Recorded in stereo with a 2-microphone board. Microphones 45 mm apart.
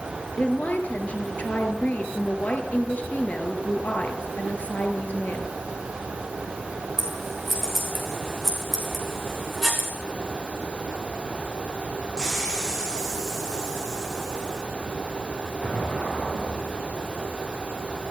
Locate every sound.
0.4 s a woman speaking: 35° left (ahead or behind), 1.9 m
7.0 s scissors: centre (ahead or behind), 3.5 m
12.2 s a hiss: 15° left (ahead or behind), 2.5 m
15.6 s an explosion: 25° left (ahead or behind), 3.5 m